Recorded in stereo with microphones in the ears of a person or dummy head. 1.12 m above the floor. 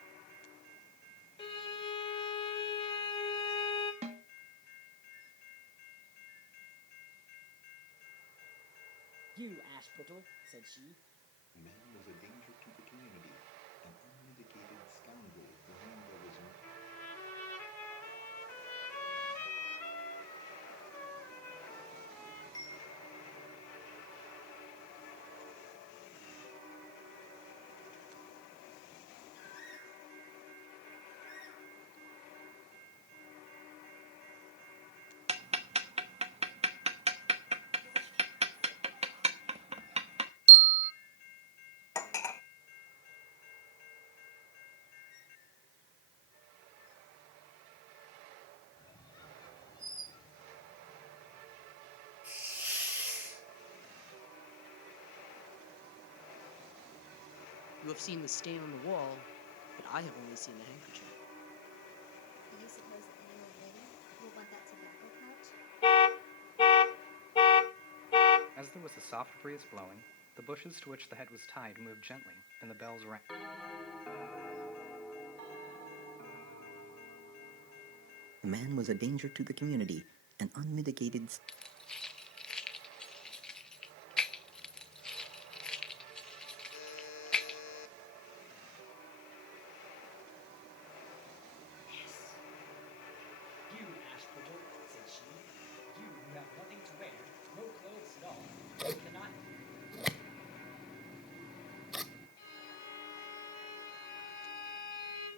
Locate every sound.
1.4 s a violin: 30° left (ahead or behind), 2 m
4.0 s a snare drum: 35° right (ahead or behind), 2.5 m
9.4 s a man speaking: 20° right (ahead or behind), 1.4 m
11.5 s a man speaking: 35° left (ahead or behind), 3 m
16.6 s a trumpet: 15° left (ahead or behind), 5 m
22.5 s a chime: 20° left (ahead or behind), 2 m
29.4 s a bird: 60° left (ahead or behind), 6 m
35.3 s ticking: 25° right (ahead or behind), 1.1 m
40.5 s a bell: 35° right (ahead or behind), 0.5 m
42.0 s cutlery clinking: 20° left (ahead or behind), 0.8 m
48.8 s a squeak: 25° left (ahead or behind), 2.5 m
52.2 s a hiss: 10° right (ahead or behind), 5.5 m
57.8 s a woman speaking: 85° left, 0.6 m
62.5 s a woman speaking: 65° left (ahead or behind), 2 m
65.8 s an alarm: 30° left (ahead or behind), 1.7 m
68.6 s a man speaking: 5° right (ahead or behind), 1.1 m
73.3 s a bell: 5° left (ahead or behind), 1.1 m
75.4 s a bell: 80° right, 5 m
78.4 s a man speaking: 60° right (ahead or behind), 0.6 m
81.5 s keys jangling: 5° left (ahead or behind), 0.9 m
86.7 s a buzzer: 60° left (ahead or behind), 1.4 m
91.9 s whispering: 70° left (ahead or behind), 3.5 m
93.7 s a man speaking: centre (ahead or behind), 6 m
98.3 s scissors: 5° right (ahead or behind), 0.8 m
102.4 s a violin: 20° left (ahead or behind), 8 m